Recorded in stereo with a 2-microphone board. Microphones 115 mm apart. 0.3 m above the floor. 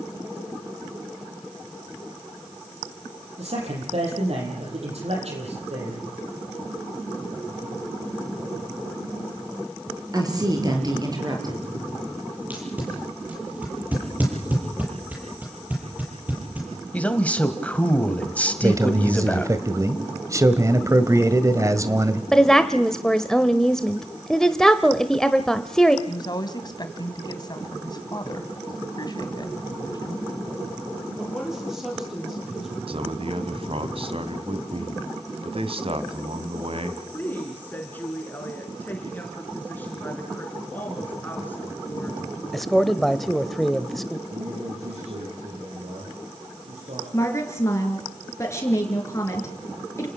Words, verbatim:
The second bears the name of the intellectualist theory. I see, Dundee interrupted. He's always so cool and stiff when he's about. Effectively. Chopin appropriated it as one of... But his acting was for his own amusement, and it is doubtful if he ever thought seriously. He was always expecting to get some from his father. Appreciate that. But what is the substance of it? Some of the other frogs started with me, but they stopped along the way. Please, said Julie Elliott, taking up her position by the curtain almost opposite the door. Escorted by two or three of the school. Margaret smiled, but she made no comment.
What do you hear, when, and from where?
3.4 s a man speaking: 65° right (ahead or behind), 8.5 m
10.1 s a woman speaking: 35° right (ahead or behind), 6.5 m
12.5 s tape being pulled: 15° right (ahead or behind), 9.5 m
16.9 s a man speaking: 10° left (ahead or behind), 2 m
18.6 s a man speaking: 30° right (ahead or behind), 1.7 m
22.3 s a woman speaking: 5° left (ahead or behind), 1.2 m
26.1 s a woman speaking: 40° left (ahead or behind), 2.5 m
31.2 s a woman speaking: 5° right (ahead or behind), 8.5 m
32.9 s a man speaking: 55° right (ahead or behind), 1.8 m
37.1 s a woman speaking: 15° left (ahead or behind), 3.5 m
42.5 s a man speaking: centre (ahead or behind), 1.1 m
44.3 s a man speaking: 80° right, 9 m
47.1 s a woman speaking: 25° left (ahead or behind), 5 m